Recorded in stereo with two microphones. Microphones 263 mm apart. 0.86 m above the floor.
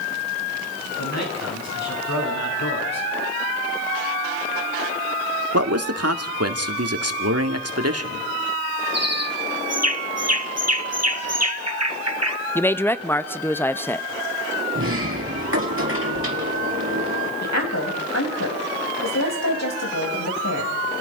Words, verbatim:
When night comes, I shall throw them outdoors. What was the consequence of these exploring expeditions? You may direct Marks to do as I have said.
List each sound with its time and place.
1.0 s a man speaking: 85° left, 9.5 m
5.5 s a man speaking: 65° right (ahead or behind), 2 m
8.9 s a bird: 70° right (ahead or behind), 1.2 m
12.6 s a man speaking: 10° left (ahead or behind), 0.9 m
14.8 s a sliding door: 50° right (ahead or behind), 4.5 m
17.4 s a woman speaking: 80° left, 6.5 m